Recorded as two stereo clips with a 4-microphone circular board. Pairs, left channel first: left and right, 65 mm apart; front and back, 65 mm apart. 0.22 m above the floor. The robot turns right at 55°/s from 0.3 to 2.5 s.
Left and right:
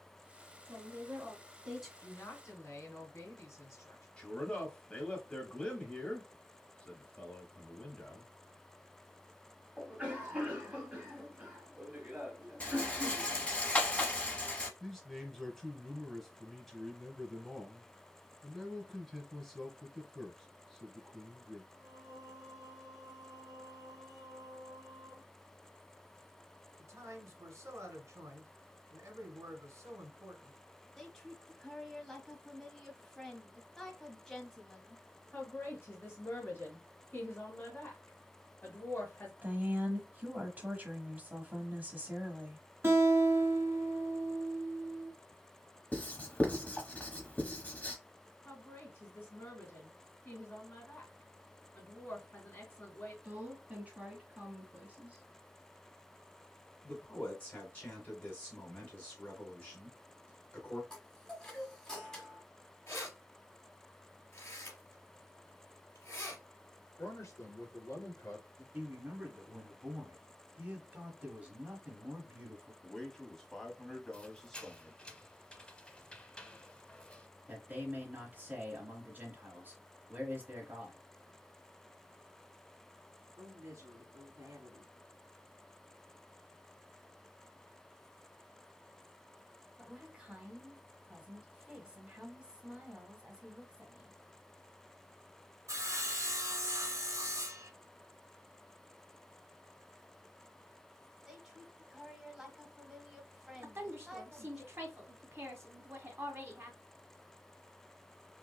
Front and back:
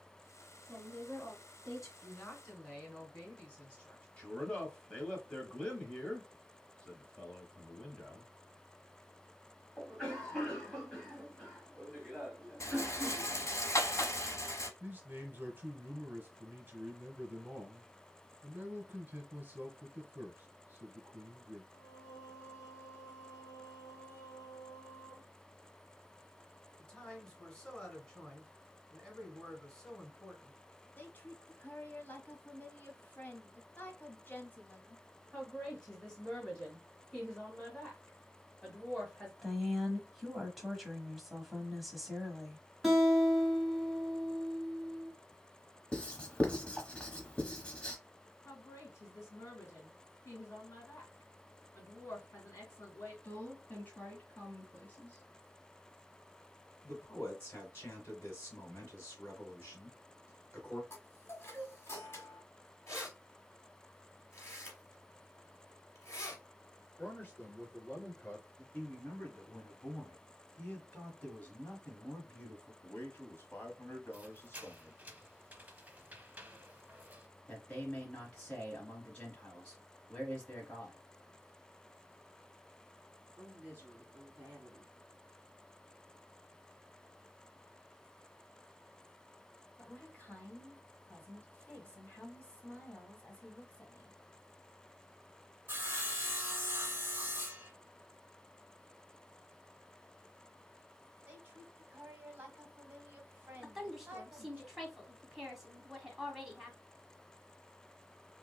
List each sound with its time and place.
0.7 s a woman speaking: 65° right, 1.8 m; by 1.9 s 5° left, 1.8 m
2.0 s a woman speaking: 35° left, 2.0 m; by 4.1 s 65° left, 2.0 m
4.2 s a man speaking: 45° left, 0.9 m
9.8 s a cough: 60° right, 1.6 m
12.6 s a rattle: 20° left, 0.9 m
14.8 s a man speaking: 170° left, 1.2 m
21.7 s singing: 50° left, 1.0 m
26.8 s a man speaking: 80° right, 1.6 m
31.0 s a woman speaking: 10° left, 1.0 m
35.3 s a woman speaking: 75° left, 1.3 m
39.4 s a woman speaking: 90° right, 1.0 m
42.8 s a guitar: 90° right, 1.2 m
45.9 s writing: 55° left, 1.0 m
48.5 s a woman speaking: 35° left, 2 m
53.2 s a woman speaking: 40° right, 1.7 m
56.8 s a man speaking: 45° left, 2 m
60.9 s a chime: 15° left, 1.3 m
62.9 s keys jangling: 45° left, 2.5 m
67.0 s a man speaking: 50° left, 2.5 m
68.7 s a man speaking: 40° right, 1.1 m
72.8 s a man speaking: 5° left, 1.1 m
74.1 s a squeak: 150° left, 0.7 m
77.5 s a man speaking: 60° right, 1.1 m
83.4 s a woman speaking: 120° right, 2 m
89.8 s a woman speaking: 30° right, 1.6 m
95.7 s sawing: 125° right, 0.9 m
101.3 s a woman speaking: 165° right, 1.1 m
103.6 s a woman speaking: 95° right, 1.7 m